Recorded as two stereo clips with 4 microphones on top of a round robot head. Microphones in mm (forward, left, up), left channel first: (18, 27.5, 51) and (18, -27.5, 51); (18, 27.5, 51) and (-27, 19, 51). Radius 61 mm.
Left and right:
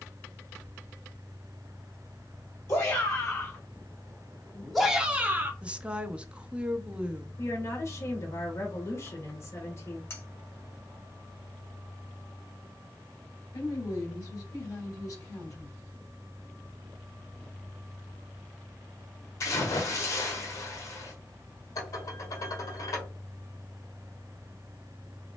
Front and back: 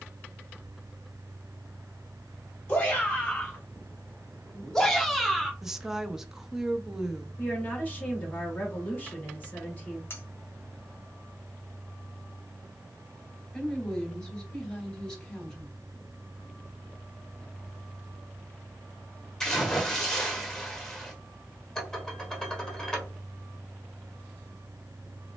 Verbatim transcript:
The sky was clear blue. We are not ashamed of our revolution in the seventeenth. Henry Williams was behind his counter.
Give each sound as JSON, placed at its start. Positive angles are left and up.
{"t": 2.7, "sound": "a shout", "azimuth_deg": 70, "distance_m": 2.5}
{"t": 5.6, "sound": "a woman speaking", "azimuth_deg": -105, "distance_m": 0.6}
{"t": 7.4, "sound": "a woman speaking", "azimuth_deg": 60, "distance_m": 1.9}
{"t": 10.1, "sound": "cutlery clinking", "azimuth_deg": 45, "distance_m": 2.0}
{"t": 13.5, "sound": "a woman speaking", "azimuth_deg": 80, "distance_m": 3.0}
{"t": 19.4, "sound": "a splash", "azimuth_deg": 90, "distance_m": 1.6}
{"t": 21.8, "sound": "dishes clattering", "azimuth_deg": 85, "distance_m": 1.5}